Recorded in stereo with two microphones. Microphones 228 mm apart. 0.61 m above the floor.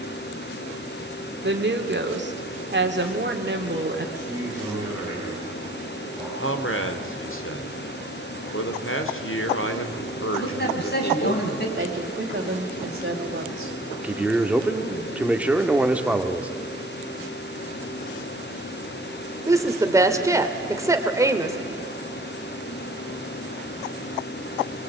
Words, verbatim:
The new Ghost has a more nimble and comrades, he said, for the past year I have urged. Look at that procession going in the pit making quicker than in certain runs. Keep your ears open to make sure no one is following us. This is the best yet, except for Amos.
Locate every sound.
1.4 s a woman speaking: 50° right (ahead or behind), 1.9 m
4.2 s a man speaking: 15° right (ahead or behind), 8.5 m
6.4 s a man speaking: 65° left (ahead or behind), 2 m
10.4 s a man speaking: 45° left (ahead or behind), 4.5 m
11.8 s a woman speaking: 50° right (ahead or behind), 2.5 m
14.0 s a man speaking: 5° right (ahead or behind), 1.6 m
19.5 s a woman speaking: 15° right (ahead or behind), 2 m